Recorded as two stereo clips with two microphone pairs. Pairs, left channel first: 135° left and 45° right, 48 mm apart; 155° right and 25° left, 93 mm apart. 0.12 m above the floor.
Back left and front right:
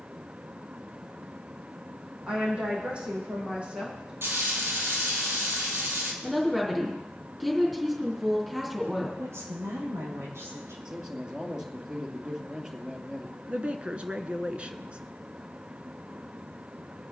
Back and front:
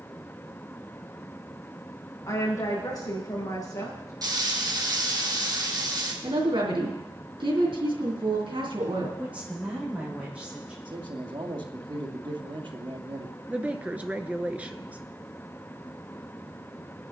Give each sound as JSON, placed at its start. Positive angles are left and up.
{"t": 2.3, "sound": "a woman speaking", "azimuth_deg": -110, "distance_m": 6.0}
{"t": 4.2, "sound": "frying", "azimuth_deg": -20, "distance_m": 2.5}
{"t": 6.2, "sound": "a woman speaking", "azimuth_deg": 45, "distance_m": 3.5}
{"t": 9.2, "sound": "a woman speaking", "azimuth_deg": -50, "distance_m": 6.5}
{"t": 10.8, "sound": "a man speaking", "azimuth_deg": 30, "distance_m": 2.5}
{"t": 13.5, "sound": "a woman speaking", "azimuth_deg": -30, "distance_m": 1.2}